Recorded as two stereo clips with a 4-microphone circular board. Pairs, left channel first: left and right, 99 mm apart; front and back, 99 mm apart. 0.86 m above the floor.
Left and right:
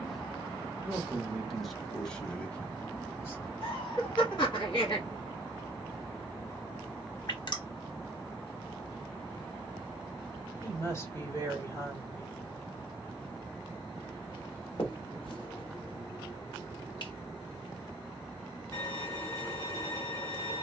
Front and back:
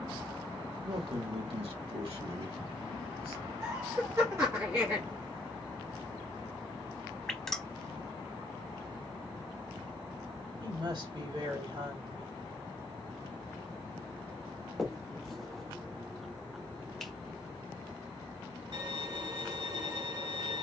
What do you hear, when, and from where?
0.8 s a man speaking: 165° right, 2 m; by 3.5 s 150° left, 2.5 m
3.6 s laughter: 125° left, 1.3 m
7.3 s dripping: 85° left, 1.0 m
10.6 s a woman speaking: 150° left, 3.5 m
14.8 s a finger snap: 90° left, 1.2 m
18.7 s a violin: 150° left, 4 m